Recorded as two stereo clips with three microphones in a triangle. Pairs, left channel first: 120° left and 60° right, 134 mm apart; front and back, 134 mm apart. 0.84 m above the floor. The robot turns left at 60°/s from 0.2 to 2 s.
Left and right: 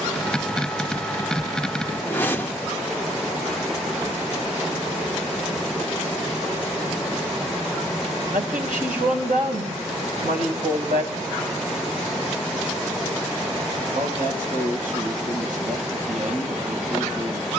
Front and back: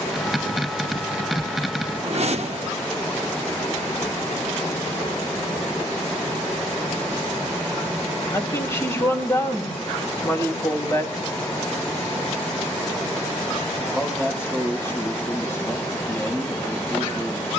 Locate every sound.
2.0 s a whoosh: 170° right, 0.7 m
8.3 s a woman speaking: 65° right, 5.5 m
13.9 s a man speaking: 70° right, 7 m